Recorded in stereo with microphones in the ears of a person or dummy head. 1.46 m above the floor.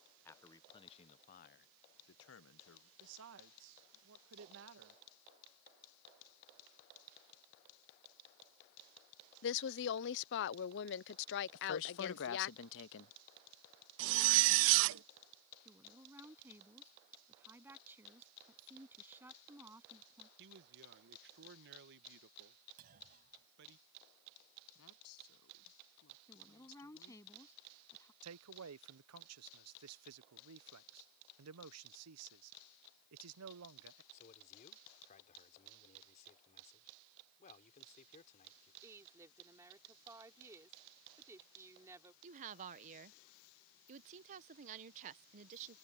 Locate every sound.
0.2 s a man speaking: 15° left (ahead or behind); by 2.9 s 80° left
3.0 s a woman speaking: 65° right (ahead or behind)
9.4 s a woman speaking: 65° left (ahead or behind)
11.5 s a man speaking: 70° left (ahead or behind)
14.0 s a zipper: 65° right (ahead or behind)
15.7 s a woman speaking: 10° right (ahead or behind)
20.4 s a man speaking: 65° right (ahead or behind)
22.8 s a clunk: 55° right (ahead or behind)
24.8 s a woman speaking: 85° left
26.3 s a woman speaking: 20° left (ahead or behind)
28.2 s a man speaking: 80° right
34.1 s a man speaking: 40° left (ahead or behind)
38.8 s a woman speaking: 15° right (ahead or behind)
42.2 s a woman speaking: 45° right (ahead or behind)